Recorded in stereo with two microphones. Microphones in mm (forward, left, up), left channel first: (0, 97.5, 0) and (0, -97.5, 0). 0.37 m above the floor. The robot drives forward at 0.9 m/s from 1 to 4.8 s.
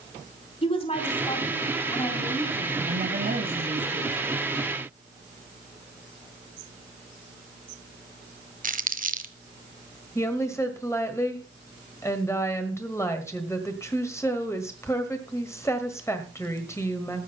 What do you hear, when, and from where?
0.6 s a woman speaking: 35° left (ahead or behind), 2.0 m; by 3.1 s 20° left (ahead or behind), 3.5 m
2.8 s a woman speaking: 50° right (ahead or behind), 2.5 m; by 4.4 s 35° right (ahead or behind), 3 m
8.6 s crumpling: 40° right (ahead or behind), 1.0 m
10.2 s a woman speaking: 15° left (ahead or behind), 1.4 m